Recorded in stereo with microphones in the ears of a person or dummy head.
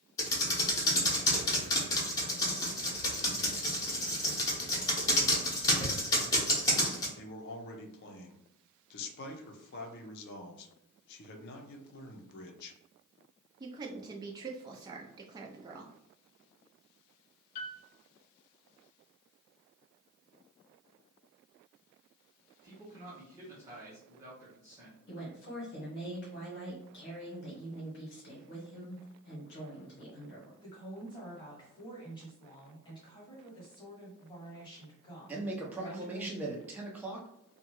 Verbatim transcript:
They were already playing. Despite her flabby resolves, she had not yet learned bridge. You couldn't and be truthful, sir, declared the girl. People cannot be hypnotized without their consent. He went forth in a May twilight, carrying the evening beefsteak with him, and joined the underworld. The cones are about four inches long and covered with a sort of varnish and gum. And make a proclamation that at ten o'clock,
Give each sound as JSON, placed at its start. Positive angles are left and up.
{"t": 0.2, "sound": "typing on a keyboard", "side_deg": 20, "distance_m": 0.9}
{"t": 7.2, "sound": "a man speaking", "side_deg": 60, "distance_m": 0.6}
{"t": 13.6, "sound": "a woman speaking", "side_deg": -25, "distance_m": 0.5}
{"t": 17.6, "sound": "a piano", "side_deg": 45, "distance_m": 0.7}
{"t": 22.6, "sound": "a man speaking", "side_deg": -15, "distance_m": 0.8}
{"t": 25.1, "sound": "a woman speaking", "side_deg": 65, "distance_m": 1.2}
{"t": 30.6, "sound": "a woman speaking", "side_deg": 30, "distance_m": 1.3}
{"t": 35.3, "sound": "a man speaking", "side_deg": -10, "distance_m": 0.6}